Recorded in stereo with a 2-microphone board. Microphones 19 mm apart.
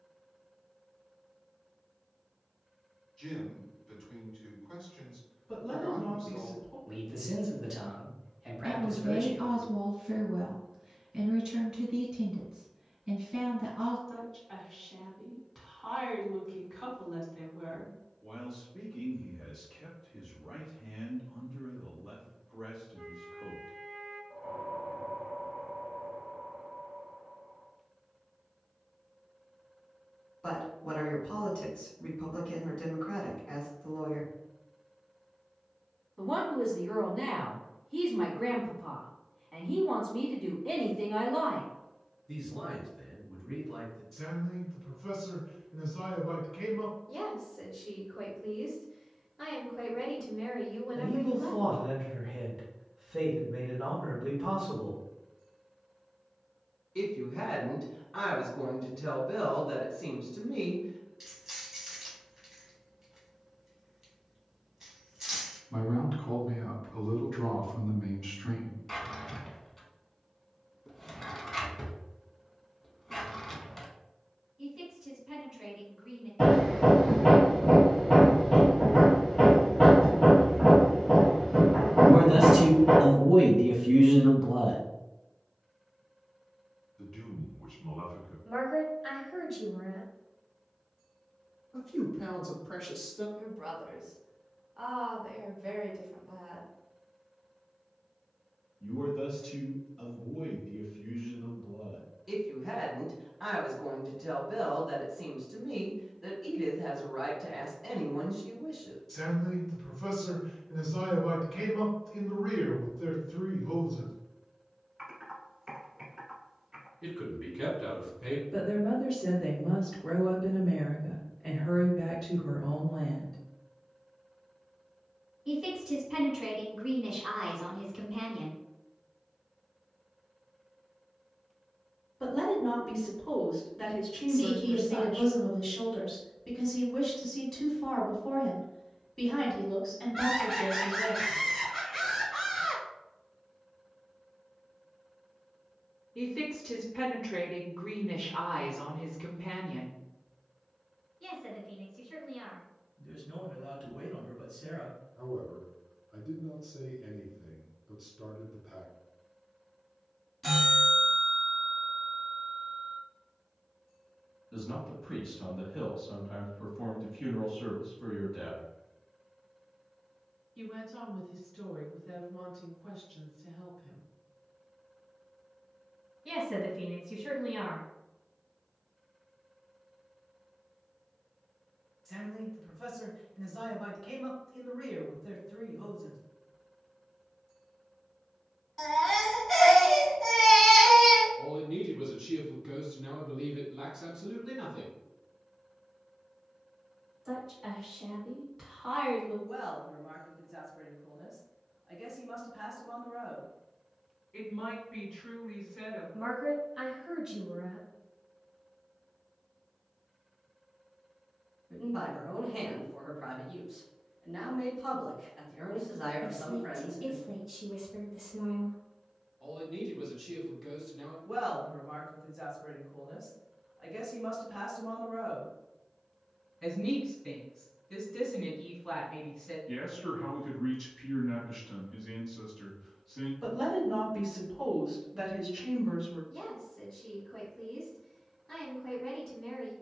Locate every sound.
3.2 s a man speaking: 30° left (ahead or behind), 1.8 m
5.5 s a woman speaking: 40° left (ahead or behind), 2.0 m
6.9 s a man speaking: 20° right (ahead or behind), 1.0 m
8.6 s a woman speaking: 35° right (ahead or behind), 1.8 m
14.1 s a woman speaking: 10° left (ahead or behind), 1.5 m
18.2 s a man speaking: 15° left (ahead or behind), 1.2 m
22.9 s a flute: 5° right (ahead or behind), 1.6 m
24.3 s a whoosh: 40° right (ahead or behind), 1.0 m
30.4 s a woman speaking: 45° left (ahead or behind), 1.3 m
36.2 s a woman speaking: 15° left (ahead or behind), 1.3 m
42.3 s a man speaking: 15° left (ahead or behind), 1.8 m
44.1 s a man speaking: 5° left (ahead or behind), 1.7 m
47.1 s a woman speaking: 10° left (ahead or behind), 1.6 m
51.0 s a man speaking: 20° right (ahead or behind), 1.3 m
57.0 s a woman speaking: 45° left (ahead or behind), 1.9 m
61.2 s keys jangling: 10° right (ahead or behind), 0.9 m
65.7 s a man speaking: 20° left (ahead or behind), 1.1 m
68.9 s a drawer: 20° left (ahead or behind), 0.5 m
74.6 s a woman speaking: 20° right (ahead or behind), 1.2 m
76.4 s hammering: 40° left (ahead or behind), 1.1 m
82.0 s a man speaking: 25° right (ahead or behind), 1.1 m
87.0 s a man speaking: 20° left (ahead or behind), 1.8 m
88.5 s a woman speaking: 10° left (ahead or behind), 1.0 m
91.7 s a woman speaking: 20° left (ahead or behind), 1.3 m
93.4 s a woman speaking: 30° right (ahead or behind), 1.1 m
98.8 s a man speaking: 35° left (ahead or behind), 1.4 m
102.3 s a woman speaking: 5° left (ahead or behind), 1.0 m
109.1 s a man speaking: 15° left (ahead or behind), 1.9 m
115.0 s typing on a keyboard: 20° right (ahead or behind), 1.0 m
117.0 s a man speaking: 25° right (ahead or behind), 1.3 m
118.5 s a woman speaking: 5° left (ahead or behind), 1.5 m
125.5 s a woman speaking: 20° right (ahead or behind), 1.2 m
132.2 s a woman speaking: 35° left (ahead or behind), 1.4 m
134.3 s a woman speaking: 20° left (ahead or behind), 1.1 m
140.1 s laughter: 10° left (ahead or behind), 2.0 m
146.2 s a woman speaking: 10° left (ahead or behind), 1.4 m
151.2 s a woman speaking: 20° left (ahead or behind), 1.9 m
153.0 s a man speaking: 45° left (ahead or behind), 1.9 m
155.2 s a man speaking: 5° right (ahead or behind), 1.3 m
160.4 s a bell: centre (ahead or behind), 1.2 m
164.5 s a man speaking: 35° left (ahead or behind), 1.4 m
170.6 s a woman speaking: 5° left (ahead or behind), 1.8 m
176.2 s a woman speaking: 10° right (ahead or behind), 1.1 m
182.1 s a man speaking: 10° left (ahead or behind), 1.0 m
188.8 s a baby crying: 15° left (ahead or behind), 1.1 m
191.4 s a man speaking: 25° right (ahead or behind), 1.6 m
197.2 s a woman speaking: centre (ahead or behind), 1.8 m
199.4 s a woman speaking: 5° right (ahead or behind), 1.0 m
204.3 s a woman speaking: 40° left (ahead or behind), 2.0 m
206.1 s a woman speaking: 20° right (ahead or behind), 1.1 m
211.7 s a man speaking: centre (ahead or behind), 1.2 m
216.2 s a woman speaking: 5° right (ahead or behind), 1.2 m
219.4 s a man speaking: 15° left (ahead or behind), 1.2 m
221.2 s a woman speaking: centre (ahead or behind), 1.1 m
226.6 s a woman speaking: 15° left (ahead or behind), 1.8 m
229.7 s a man speaking: 15° left (ahead or behind), 1.1 m
233.4 s a woman speaking: 25° right (ahead or behind), 1.1 m
236.3 s a woman speaking: 30° left (ahead or behind), 1.1 m